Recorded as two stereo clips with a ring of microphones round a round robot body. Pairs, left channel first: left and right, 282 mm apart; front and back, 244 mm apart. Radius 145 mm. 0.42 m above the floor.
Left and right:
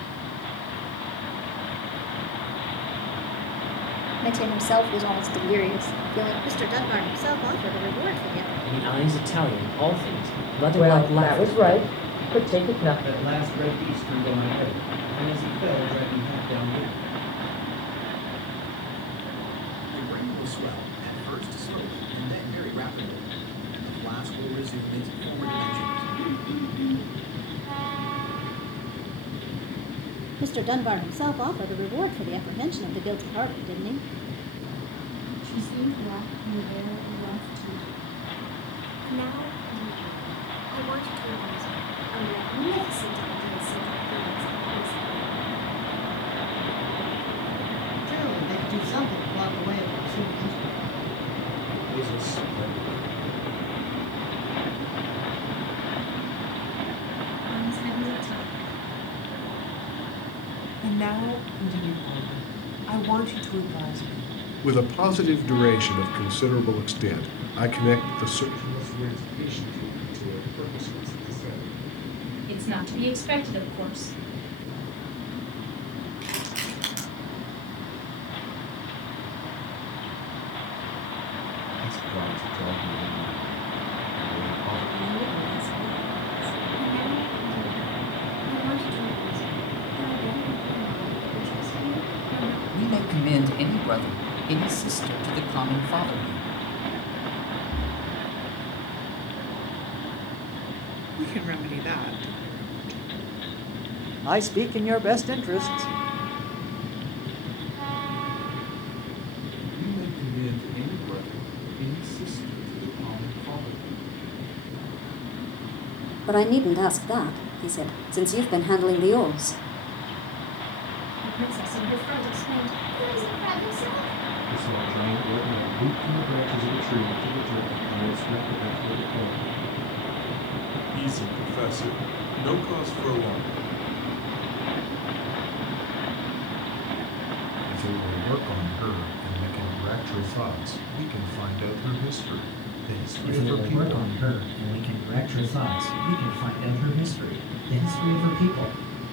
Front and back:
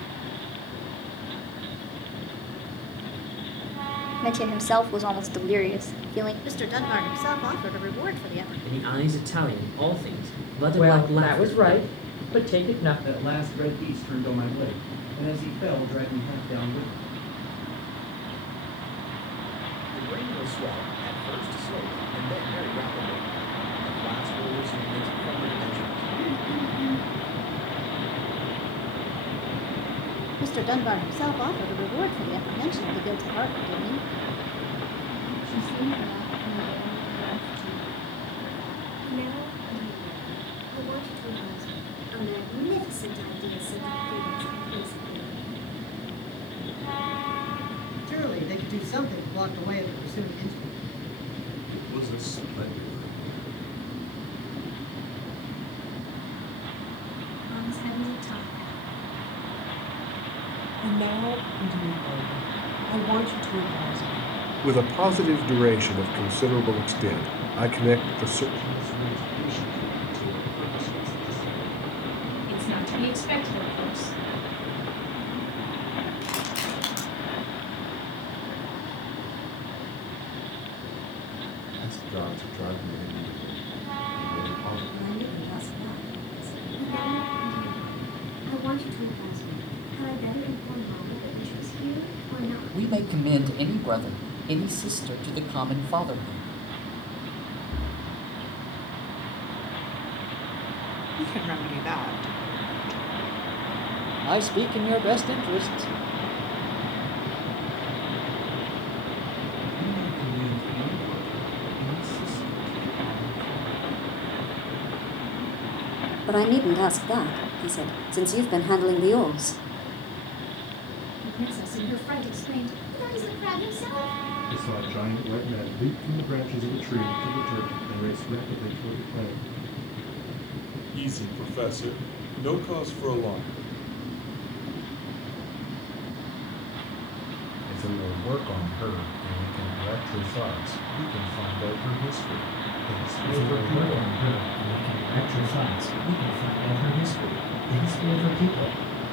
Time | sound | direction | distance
4.2 | a woman speaking | 85° left | 1.4 m
6.4 | a woman speaking | 40° right | 1.3 m
8.7 | a man speaking | 150° left | 1.7 m
10.8 | a woman speaking | 10° left | 1.6 m
13.0 | a man speaking | 40° right | 3 m
19.9 | a man speaking | 90° right | 3 m
26.2 | throat clearing | 50° left | 2 m
30.4 | a woman speaking | 45° right | 0.8 m
35.4 | a woman speaking | 85° right | 5.5 m
39.0 | a woman speaking | 120° right | 2.0 m
42.1 | a woman speaking | 40° left | 6 m
48.1 | a man speaking | 50° left | 5 m
51.7 | a man speaking | 25° right | 6 m
57.5 | a woman speaking | 30° right | 8.5 m
60.8 | a woman speaking | 115° left | 3.5 m
64.6 | a man speaking | 105° left | 1.4 m
68.6 | a man speaking | 35° right | 6.5 m
72.5 | a woman speaking | 35° right | 8.5 m
76.2 | crushing | 25° right | 4 m
81.8 | a man speaking | 55° left | 3.5 m
84.9 | a woman speaking | 30° right | 6.5 m
86.8 | a woman speaking | 40° right | 7.5 m
92.7 | a man speaking | 110° left | 2.5 m
97.7 | a splash | 35° right | 8.5 m
101.2 | a woman speaking | 90° right | 1.2 m
104.2 | a man speaking | 155° right | 0.8 m
109.8 | a man speaking | 15° right | 6 m
116.3 | a woman speaking | 40° left | 1.4 m
121.2 | a woman speaking | 40° right | 7.5 m
124.5 | a man speaking | 45° right | 6.5 m
130.9 | a man speaking | 65° left | 2 m
137.7 | a man speaking | 80° right | 1.8 m
143.2 | a man speaking | 55° right | 7 m